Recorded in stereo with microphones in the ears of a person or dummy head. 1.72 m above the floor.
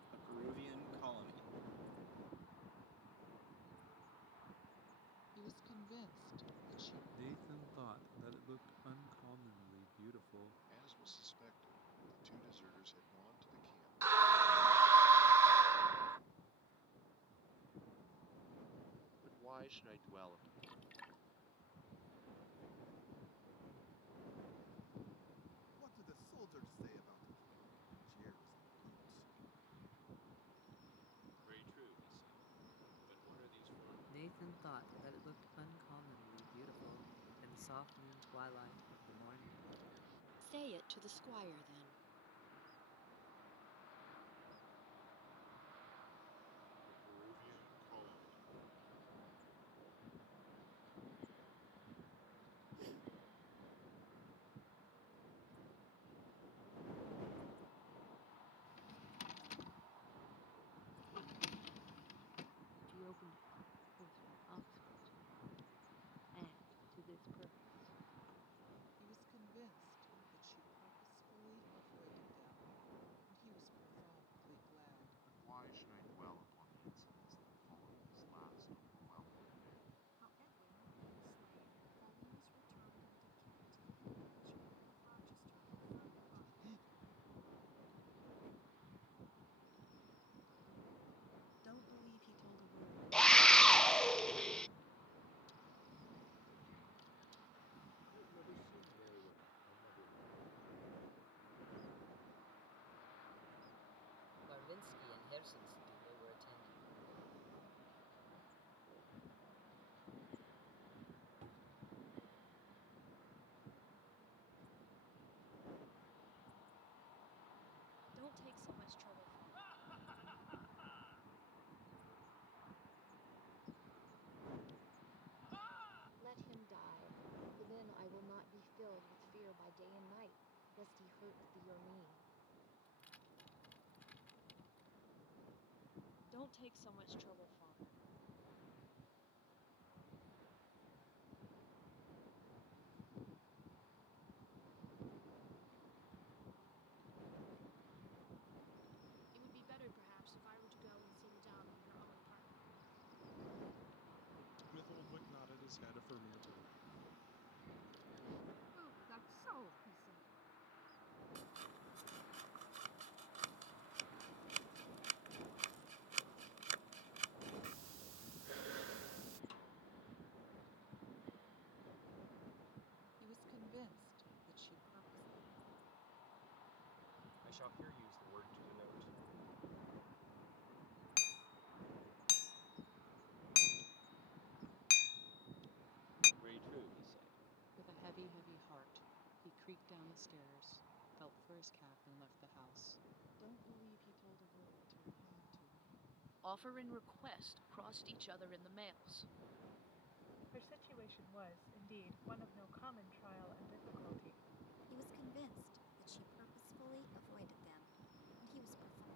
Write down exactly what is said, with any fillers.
a Peruvian colony. He was convinced that she... Nathan thought that it looked uncommonly beautiful. As was suspected, the two deserters had gone to the camp. But why should I dwell upon it? What did the soldiers say about it? Cheers and boots. Very true, he said. But what are these for? Nathan thought that it looked uncommonly beautiful in the softening twilight of the morning. Say it to the squire, then. The Peruvian colony. She opened Portsmouth, Oxford, and to this purpose. He was convinced that she purposefully avoided them, and he was profoundly glad. But why should I dwell upon the incidents that followed this last overwhelming event? However, Slayer, having was returned into captivity at the Chamber of Rochester from the body. Don't believe he told a word. Barvinsky and Herzenstube were attending. Don't take so much trouble for me. Let him die, for then I will not be filled with fear by day and night, lest he hurt thee or me. Don't take so much trouble, Father. It would be better, perhaps, if I were to go and see Madame in her own apartment. Smith Oldwick nodded his head affirmatively. Oh, that's so, he said. Convinced that she purposely. I shall here use the word to denote. Very true, he said. With a heavy, heavy heart, he creaked down the stairs, felt for his cap, and left the house. Don't believe he told a word till he had to. Offer and request crossed each other in the mails. Her situation was, indeed, one of no common trial and difficulty. He was convinced that she purposefully avoided them, and he was profoundly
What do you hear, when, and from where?
0.1 s a man speaking: 65° right (ahead or behind)
5.3 s a woman speaking: 25° left (ahead or behind)
7.1 s a man speaking: 70° right (ahead or behind)
10.7 s a man speaking: 5° right (ahead or behind)
14.0 s a scream: 15° right (ahead or behind)
19.2 s a man speaking: 5° right (ahead or behind)
20.6 s dripping: 10° left (ahead or behind)
25.8 s a man speaking: 70° left (ahead or behind)
31.4 s a man speaking: 75° right (ahead or behind)
34.1 s a man speaking: 65° left (ahead or behind)
40.4 s a woman speaking: 40° right (ahead or behind)
46.9 s a man speaking: 85° right
52.8 s a whoosh: 80° right
58.7 s a drawer: 45° left (ahead or behind)
62.9 s a woman speaking: 10° left (ahead or behind)
69.0 s a woman speaking: 20° right (ahead or behind)
75.2 s a man speaking: 20° left (ahead or behind)
80.2 s a woman speaking: 45° right (ahead or behind)
86.3 s breathing: 45° right (ahead or behind)
91.6 s a woman speaking: 85° left
93.1 s a scream: 5° left (ahead or behind)
98.1 s a man speaking: 60° left (ahead or behind)
104.5 s a man speaking: 25° right (ahead or behind)
111.4 s a cupboard door: 40° right (ahead or behind)
118.2 s a woman speaking: 45° right (ahead or behind)
119.5 s laughter: 10° left (ahead or behind)
126.2 s a woman speaking: 50° right (ahead or behind)
132.8 s keys jangling: 10° left (ahead or behind)
136.3 s a woman speaking: 35° left (ahead or behind)
149.3 s a woman speaking: 75° right (ahead or behind)
154.7 s a man speaking: 60° left (ahead or behind)
158.7 s a woman speaking: 15° right (ahead or behind)
161.3 s scissors: 40° right (ahead or behind)
167.6 s breathing: 80° right
169.5 s a snare drum: 75° left (ahead or behind)
173.2 s a woman speaking: 25° right (ahead or behind)
177.4 s a man speaking: 75° right (ahead or behind)
181.2 s hammering: 50° left (ahead or behind)
186.4 s a man speaking: 45° right (ahead or behind)
187.8 s a woman speaking: 15° right (ahead or behind)
193.4 s a woman speaking: 40° left (ahead or behind)
196.4 s a woman speaking: 5° right (ahead or behind)
200.5 s a woman speaking: 15° left (ahead or behind)
204.9 s a woman speaking: 65° left (ahead or behind)